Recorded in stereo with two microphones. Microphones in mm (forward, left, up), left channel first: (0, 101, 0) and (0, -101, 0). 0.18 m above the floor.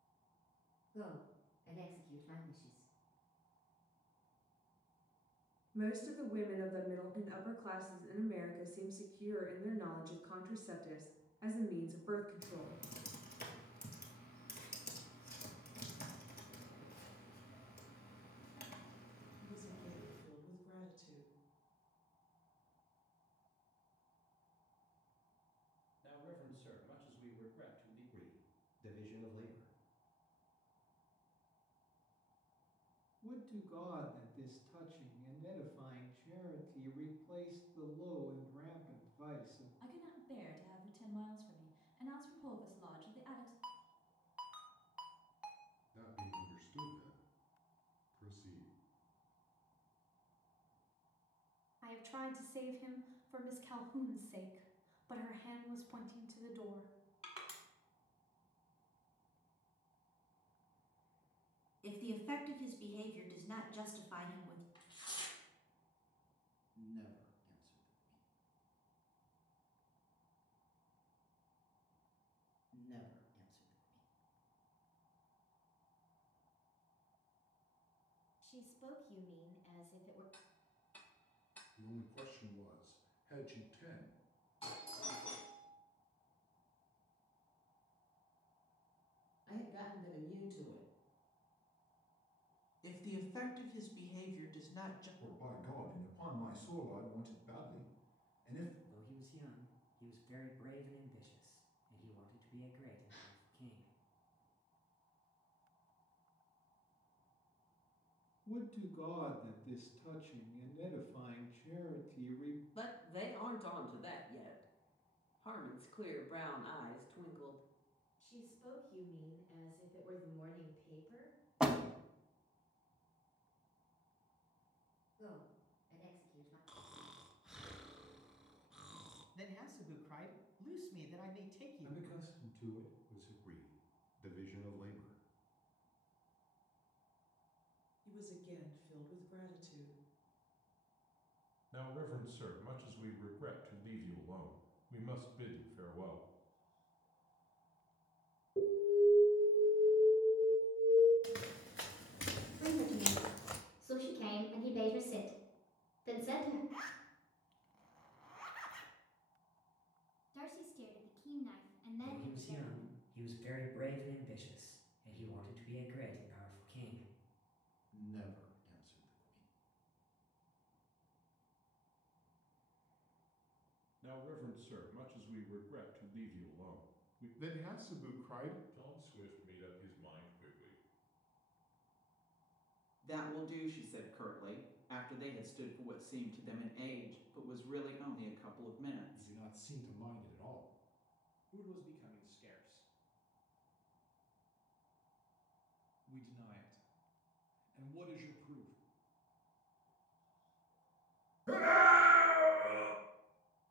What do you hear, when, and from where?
0.9 s a woman speaking: 55° left (ahead or behind), 2.5 m; by 2.9 s 50° left (ahead or behind), 2.0 m
5.7 s a woman speaking: 20° right (ahead or behind), 1.7 m
12.4 s typing on a keyboard: 50° left (ahead or behind), 1.2 m
19.4 s a woman speaking: 70° left (ahead or behind), 3.5 m
26.0 s a man speaking: 65° left (ahead or behind), 3.5 m
28.1 s a man speaking: 45° left (ahead or behind), 3 m
33.2 s a man speaking: 5° left (ahead or behind), 1.7 m
39.8 s a woman speaking: centre (ahead or behind), 1.6 m
43.6 s a ringtone: 5° right (ahead or behind), 0.9 m
45.9 s a man speaking: 40° right (ahead or behind), 1.7 m
51.8 s a woman speaking: 15° right (ahead or behind), 1.1 m
57.2 s crushing: 30° left (ahead or behind), 1.6 m
61.8 s a woman speaking: 10° left (ahead or behind), 1.5 m
64.8 s tearing paper: 25° left (ahead or behind), 1.9 m
66.8 s a man speaking: 25° right (ahead or behind), 1.6 m
72.7 s a man speaking: 60° left (ahead or behind), 2.5 m
78.4 s a woman speaking: 35° left (ahead or behind), 1.2 m
80.3 s ticking: 10° left (ahead or behind), 0.8 m
81.8 s a man speaking: 55° left (ahead or behind), 2.5 m
84.6 s a doorbell: 25° left (ahead or behind), 1.9 m
89.5 s a woman speaking: 50° left (ahead or behind), 2.5 m
92.8 s a woman speaking: 20° left (ahead or behind), 1.2 m
95.2 s a man speaking: 65° left (ahead or behind), 3 m
98.8 s a man speaking: 20° left (ahead or behind), 1.0 m
103.1 s a gasp: 70° left (ahead or behind), 2 m
108.5 s a man speaking: 35° left (ahead or behind), 1.4 m
112.8 s a woman speaking: 30° left (ahead or behind), 1.3 m
118.2 s a woman speaking: 35° left (ahead or behind), 1.9 m
121.6 s a door slam: 5° right (ahead or behind), 0.7 m
125.2 s a woman speaking: 60° left (ahead or behind), 3 m
126.7 s snoring: centre (ahead or behind), 0.6 m
129.3 s a man speaking: centre (ahead or behind), 1.4 m
131.8 s a man speaking: 55° left (ahead or behind), 3 m
133.4 s a man speaking: 10° left (ahead or behind), 1.0 m
138.1 s a woman speaking: 60° left (ahead or behind), 2.5 m
141.7 s a man speaking: 15° right (ahead or behind), 1.1 m
148.6 s an alarm: 35° left (ahead or behind), 2 m
151.2 s running footsteps: 75° left (ahead or behind), 1.3 m; by 153.6 s 10° left (ahead or behind), 0.7 m
152.6 s a woman speaking: 55° left (ahead or behind), 2.5 m
156.7 s a zipper: 5° left (ahead or behind), 1.0 m
160.3 s a woman speaking: 15° left (ahead or behind), 1.5 m
162.0 s a man speaking: 60° left (ahead or behind), 3 m
167.9 s a man speaking: 30° left (ahead or behind), 1.8 m
174.0 s a man speaking: 35° right (ahead or behind), 1.2 m
177.4 s a man speaking: 10° right (ahead or behind), 1.1 m
178.7 s a man speaking: 55° left (ahead or behind), 2.5 m
183.0 s a woman speaking: 20° left (ahead or behind), 1.6 m
189.1 s a man speaking: 35° left (ahead or behind), 1.9 m
191.5 s a man speaking: 45° left (ahead or behind), 1.3 m
196.1 s a man speaking: 45° right (ahead or behind), 1.4 m
201.5 s a scream: 10° right (ahead or behind), 2.5 m